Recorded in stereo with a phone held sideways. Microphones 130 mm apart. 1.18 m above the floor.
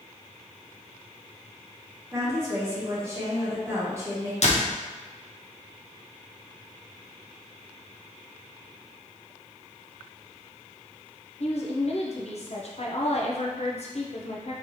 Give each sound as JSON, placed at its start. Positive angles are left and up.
{"t": 2.1, "sound": "a woman speaking", "side_deg": -20, "distance_m": 1.7}
{"t": 4.4, "sound": "a door slam", "side_deg": 55, "distance_m": 0.6}
{"t": 11.4, "sound": "a woman speaking", "side_deg": 55, "distance_m": 0.7}